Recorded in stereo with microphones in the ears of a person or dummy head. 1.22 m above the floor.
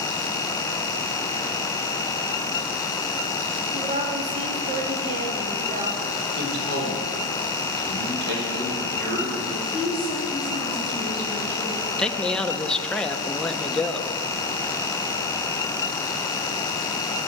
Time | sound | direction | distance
3.7 | a woman speaking | 40° right (ahead or behind) | 1.6 m
6.4 | a man speaking | 50° right (ahead or behind) | 3 m
9.5 | a woman speaking | 25° right (ahead or behind) | 3 m
12.0 | a man speaking | 10° left (ahead or behind) | 0.6 m